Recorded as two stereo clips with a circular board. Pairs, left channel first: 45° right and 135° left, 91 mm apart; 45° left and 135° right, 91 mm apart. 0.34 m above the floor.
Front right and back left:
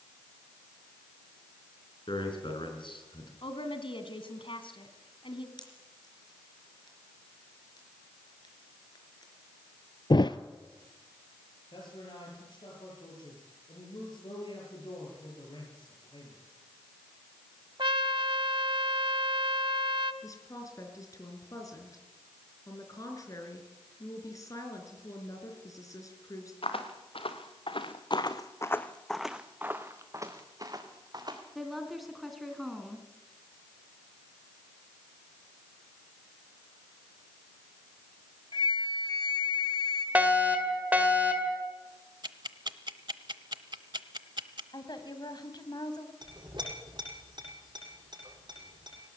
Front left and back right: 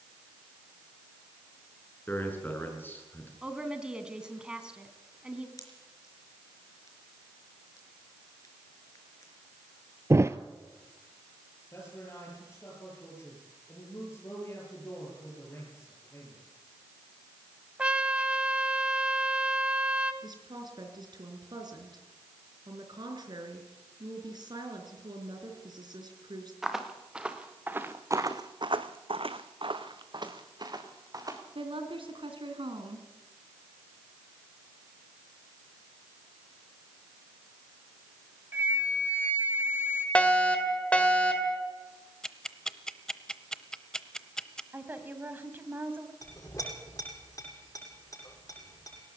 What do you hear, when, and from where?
2.1 s a man speaking: 20° right, 5 m
3.4 s a woman speaking: 55° right, 2.5 m
5.6 s a pop: 5° right, 4.5 m
10.1 s a thud: 75° right, 0.7 m
11.7 s a man speaking: 15° right, 8.5 m
17.8 s a trumpet: 150° left, 0.9 m
20.2 s a woman speaking: 95° right, 4.5 m
26.6 s footsteps: 50° right, 3 m; by 31.4 s 175° left, 3.5 m
31.6 s a woman speaking: 135° right, 3 m
38.5 s a flute: 70° right, 2 m
40.1 s a fire alarm: 100° left, 2 m
42.2 s ticking: 125° left, 0.9 m
44.7 s a woman speaking: 70° right, 2.5 m
46.2 s a clink: 100° left, 7.5 m